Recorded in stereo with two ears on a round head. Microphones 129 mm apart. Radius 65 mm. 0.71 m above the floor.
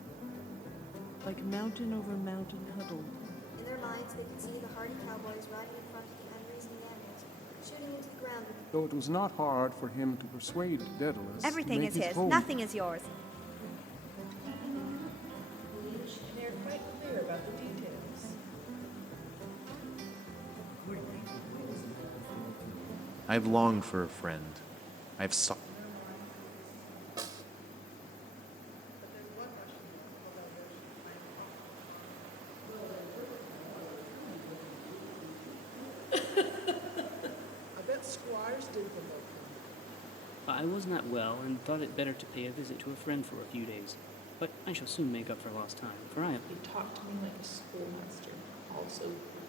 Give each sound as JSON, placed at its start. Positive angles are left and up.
{"t": 1.2, "sound": "a woman speaking", "side_deg": 15, "distance_m": 0.6}
{"t": 3.6, "sound": "a woman speaking", "side_deg": 25, "distance_m": 3.0}
{"t": 8.7, "sound": "a man speaking", "side_deg": 25, "distance_m": 0.6}
{"t": 11.4, "sound": "a woman speaking", "side_deg": 0, "distance_m": 0.6}
{"t": 14.4, "sound": "a woman speaking", "side_deg": -40, "distance_m": 8.0}
{"t": 16.3, "sound": "a woman speaking", "side_deg": -50, "distance_m": 3.5}
{"t": 20.7, "sound": "a man speaking", "side_deg": 60, "distance_m": 8.5}
{"t": 23.3, "sound": "a man speaking", "side_deg": -5, "distance_m": 0.5}
{"t": 25.6, "sound": "a woman speaking", "side_deg": -80, "distance_m": 4.0}
{"t": 27.2, "sound": "a snare drum", "side_deg": -25, "distance_m": 1.1}
{"t": 29.0, "sound": "a woman speaking", "side_deg": 65, "distance_m": 3.5}
{"t": 32.6, "sound": "a woman speaking", "side_deg": -70, "distance_m": 6.5}
{"t": 36.1, "sound": "a giggle", "side_deg": 50, "distance_m": 2.5}
{"t": 37.8, "sound": "a woman speaking", "side_deg": -75, "distance_m": 2.5}
{"t": 40.5, "sound": "a man speaking", "side_deg": 40, "distance_m": 0.6}
{"t": 46.5, "sound": "a woman speaking", "side_deg": -50, "distance_m": 3.0}